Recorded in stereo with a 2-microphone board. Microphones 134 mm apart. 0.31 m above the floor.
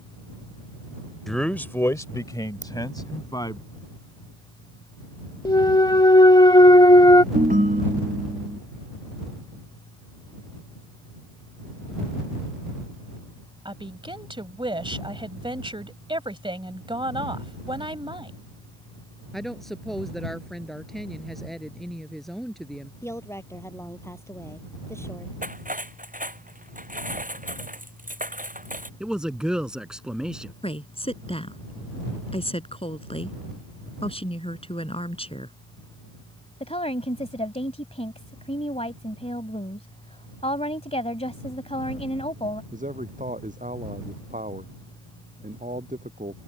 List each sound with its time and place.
1.3 s a man speaking: 5° left (ahead or behind); by 3.6 s 30° left (ahead or behind)
2.6 s a ringtone: 60° right (ahead or behind)
5.5 s a clunk: 30° left (ahead or behind)
7.3 s a ringtone: 85° right
13.7 s a woman speaking: 40° right (ahead or behind)
19.3 s a woman speaking: 5° left (ahead or behind)
23.0 s a woman speaking: 20° left (ahead or behind)
25.4 s cutlery clinking: 80° right
29.0 s a man speaking: 5° right (ahead or behind)
30.6 s a woman speaking: 45° left (ahead or behind)
36.6 s a woman speaking: 50° left (ahead or behind)
42.7 s a man speaking: 70° right (ahead or behind)